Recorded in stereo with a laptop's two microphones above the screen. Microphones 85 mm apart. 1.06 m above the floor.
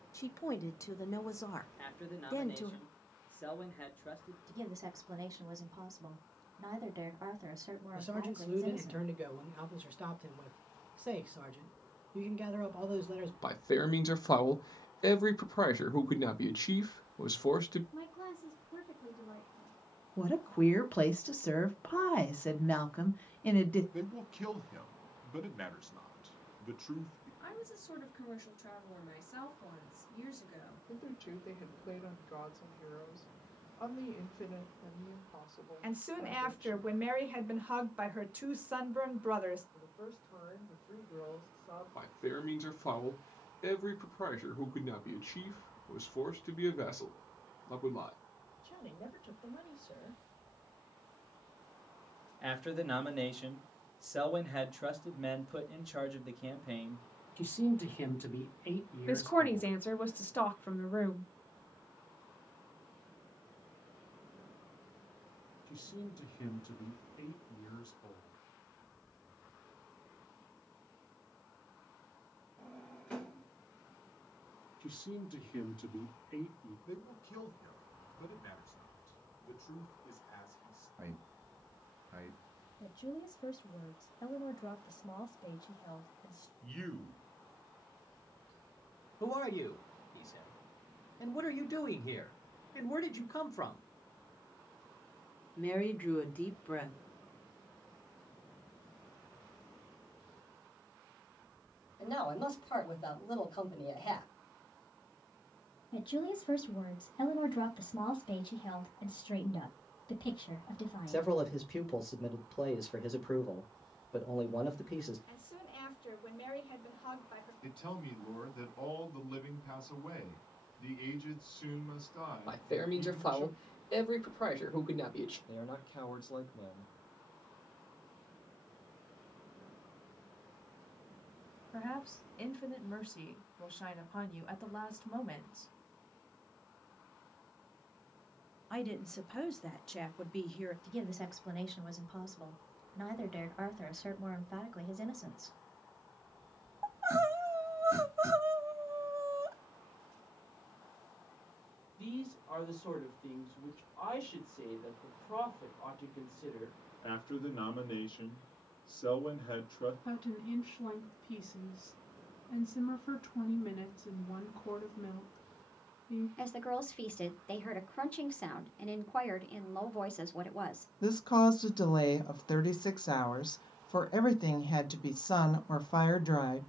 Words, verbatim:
She pointed to the Noah's Ark. After the nomination, then to Selwyn had trusted... To give this explanation was impossible. Neither dared Arthur assert more emphatically his innocence. The sergeant saluted and turned to go when the officer stopped him with, "Say, Sergeant, you can gather up all those letters..." By fair means or foul, every proprietor who could not be a chief was forced to... My class is perfectly delightful. What a queer place to serve pie, said Malcolm in a... Di- they will kill him, but it matters not. The truth... I was a sort of commercial traveler myself once, years ago. Hitherto they had played on gods and heroes, on the infinite and the impossible. And soon after, when Mary had been hugged by her two sunburned brothers... For the first time, the three girls saw... By fair means or foul, every proprietor who could not be a chief was forced to be a vassal. Luck would lie. Channing never took the money, sir. After the nomination, Selwyn had trusted men put in charge of the campaign. She seemed to him to be eight years Miss Corney's old. Answer was to stalk from the room. She seemed to him to be eight years old. She seemed to him to be eight years old. They will kill him, but it matters not. The truth is as he said. Right. Right. At Julia's first words, Eleanor dropped the small spade she held and... St- you! Who are you? He said. And what are you doing here? And where did you come from? Mary drew a deep breath. And now I must part with that little company I have. At Julia's first words, Eleanor dropped the small spade she held and straightened up, the picture of defiance. Several of his pupils submitted plays for his approval, but only one of the pieces... And soon after, when Mary had been hugged by her... They tell me, Lord, that all the living pass away. The aged soon must die. By fair means or foul, every proprietor who could not be a chief. They are not cowards like men. Perhaps infinite mercy will shine upon you at the last moment. I didn't suppose that chap would be here. To give this explanation was impossible. Neither dared Arthur assert more emphatically his innocence. These are the sort of things which I should say that the prophet ought to consider. After the nomination, Selwyn had trust... Cut in inch-length pieces and simmer for twenty minutes in one quart of milk. As the girls feasted, they heard a crunching sound and inquired in low voices what it was. This caused a delay of thirty-six hours, for everything had to be sun or fire dried.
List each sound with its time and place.
0.1 s a woman speaking: 35° left (ahead or behind), 0.7 m
1.8 s a man speaking: 20° left (ahead or behind), 0.7 m
4.5 s a woman speaking: 40° right (ahead or behind), 0.9 m
8.0 s a man speaking: 15° right (ahead or behind), 0.7 m
13.4 s a man speaking: 50° left (ahead or behind), 0.5 m
17.9 s a woman speaking: 65° left (ahead or behind), 1.7 m
20.2 s a woman speaking: 20° left (ahead or behind), 0.5 m
23.9 s a man speaking: 5° right (ahead or behind), 0.6 m
27.4 s a woman speaking: 45° left (ahead or behind), 3.5 m
30.9 s a woman speaking: 45° left (ahead or behind), 1.4 m
35.8 s a woman speaking: 15° right (ahead or behind), 0.7 m
39.7 s a woman speaking: 60° left (ahead or behind), 2.5 m
42.0 s a man speaking: 35° left (ahead or behind), 0.9 m
48.6 s a woman speaking: 60° left (ahead or behind), 3 m
52.4 s a man speaking: 5° right (ahead or behind), 0.8 m
57.4 s a man speaking: 25° left (ahead or behind), 0.8 m
59.1 s a woman speaking: 20° left (ahead or behind), 0.6 m
65.7 s a man speaking: 55° left (ahead or behind), 1.1 m
72.6 s a drawer: 15° left (ahead or behind), 1.2 m
74.8 s a man speaking: 70° left (ahead or behind), 2.5 m
76.8 s a man speaking: 40° left (ahead or behind), 2.5 m
81.0 s a man speaking: 30° right (ahead or behind), 0.7 m
82.8 s a woman speaking: 50° left (ahead or behind), 0.9 m
86.6 s a man speaking: 10° left (ahead or behind), 0.7 m
89.2 s a man speaking: 45° left (ahead or behind), 0.7 m
95.6 s a woman speaking: 20° left (ahead or behind), 0.7 m
102.0 s a man speaking: 65° left (ahead or behind), 2.5 m
105.9 s a woman speaking: 65° left (ahead or behind), 1.4 m
111.1 s a man speaking: 30° left (ahead or behind), 1.2 m
115.3 s a woman speaking: 70° left (ahead or behind), 1.8 m
117.6 s a man speaking: 65° left (ahead or behind), 3.5 m
122.5 s a man speaking: 60° left (ahead or behind), 2.5 m
125.5 s a man speaking: 65° left (ahead or behind), 0.6 m
131.7 s a woman speaking: 15° left (ahead or behind), 1.2 m
138.7 s a woman speaking: 5° left (ahead or behind), 0.7 m
140.8 s a woman speaking: centre (ahead or behind), 0.8 m
146.8 s crying: 30° right (ahead or behind), 0.6 m
152.0 s a man speaking: 45° left (ahead or behind), 1.9 m
157.0 s a man speaking: 65° left (ahead or behind), 1.3 m
160.1 s a woman speaking: 70° left (ahead or behind), 2 m
166.4 s a woman speaking: 15° left (ahead or behind), 0.6 m
171.0 s a woman speaking: 60° left (ahead or behind), 0.5 m